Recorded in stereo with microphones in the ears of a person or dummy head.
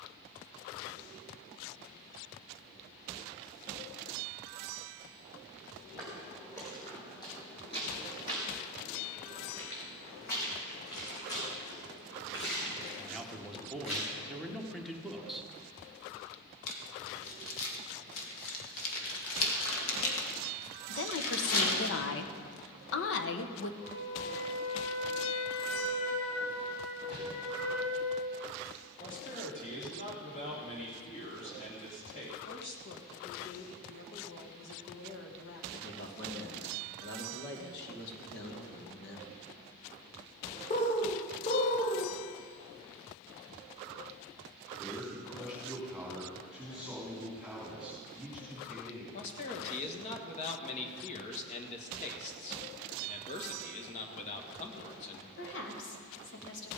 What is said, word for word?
When Alfred was a boy, there were no printed books. Then I perceived that I, I would... Austerity is not without many fears and distaste. First book that gave the world was a Guerrero de la about my name, and I'm delighted she must be down for the now. There is the celestial power, two soluble powers, each containing... Prosperity is not without many fears and distastes, and adversity is not without comforts and... Perhaps, said Mister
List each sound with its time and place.
6.0 s footsteps: 5° left (ahead or behind), 3.5 m; by 14.0 s 75° left (ahead or behind), 7 m
13.0 s a man speaking: centre (ahead or behind), 1.4 m
16.7 s crumpling: 80° left, 2 m
20.9 s a woman speaking: 65° left (ahead or behind), 1.0 m
23.8 s a flute: 85° left, 3.5 m
27.1 s a whoosh: 55° left (ahead or behind), 4.5 m
29.0 s a man speaking: 40° left (ahead or behind), 3 m
32.5 s a woman speaking: 60° left (ahead or behind), 1.7 m
35.7 s a man speaking: 60° left (ahead or behind), 2 m
40.7 s a bird: 35° left (ahead or behind), 1.2 m
44.8 s a man speaking: centre (ahead or behind), 3 m
49.1 s a man speaking: 35° left (ahead or behind), 1.8 m
55.4 s a woman speaking: 65° left (ahead or behind), 2.5 m